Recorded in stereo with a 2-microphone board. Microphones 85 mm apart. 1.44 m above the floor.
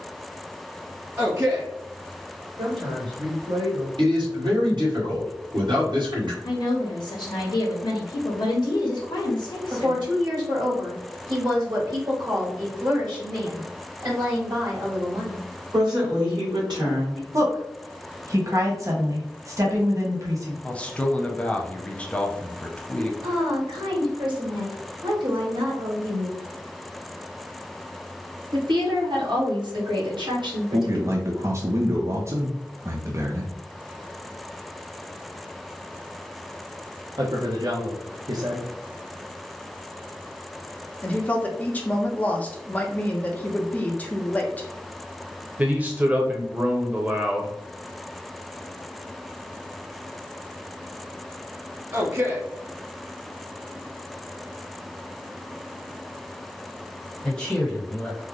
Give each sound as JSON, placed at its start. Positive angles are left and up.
{"t": 1.2, "sound": "a man speaking", "side_deg": -35, "distance_m": 1.5}
{"t": 2.6, "sound": "a woman speaking", "side_deg": -90, "distance_m": 1.5}
{"t": 4.0, "sound": "a man speaking", "side_deg": -75, "distance_m": 1.7}
{"t": 6.4, "sound": "a woman speaking", "side_deg": 65, "distance_m": 0.9}
{"t": 9.7, "sound": "a woman speaking", "side_deg": -60, "distance_m": 1.8}
{"t": 15.7, "sound": "a woman speaking", "side_deg": -65, "distance_m": 1.7}
{"t": 17.3, "sound": "a woman speaking", "side_deg": -40, "distance_m": 1.2}
{"t": 20.6, "sound": "a man speaking", "side_deg": 15, "distance_m": 0.6}
{"t": 23.2, "sound": "a woman speaking", "side_deg": -75, "distance_m": 1.4}
{"t": 28.5, "sound": "a woman speaking", "side_deg": -80, "distance_m": 1.5}
{"t": 30.7, "sound": "a man speaking", "side_deg": -35, "distance_m": 0.5}
{"t": 37.2, "sound": "a man speaking", "side_deg": -55, "distance_m": 0.6}
{"t": 41.0, "sound": "a woman speaking", "side_deg": 20, "distance_m": 0.7}
{"t": 45.6, "sound": "a man speaking", "side_deg": -20, "distance_m": 0.6}
{"t": 51.9, "sound": "a man speaking", "side_deg": -35, "distance_m": 1.6}
{"t": 57.2, "sound": "a man speaking", "side_deg": 15, "distance_m": 1.7}